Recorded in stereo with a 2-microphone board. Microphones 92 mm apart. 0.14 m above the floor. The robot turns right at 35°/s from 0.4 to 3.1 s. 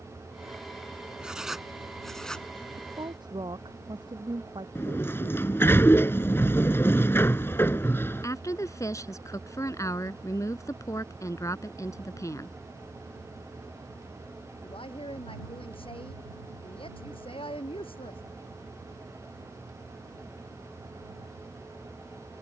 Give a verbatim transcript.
The false rock must have been quite tasty. After the fish has cooked for an hour, remove the pork and drop it into the pan. Do I hear in my green shade? And yet you say I am useless.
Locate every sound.
1.2 s writing: 10° right (ahead or behind); by 2.7 s 10° left (ahead or behind)
2.8 s a woman speaking: 45° right (ahead or behind); by 5.8 s 55° right (ahead or behind)
4.8 s a sliding door: 25° left (ahead or behind)
8.2 s a woman speaking: 35° left (ahead or behind)
14.6 s a woman speaking: 80° left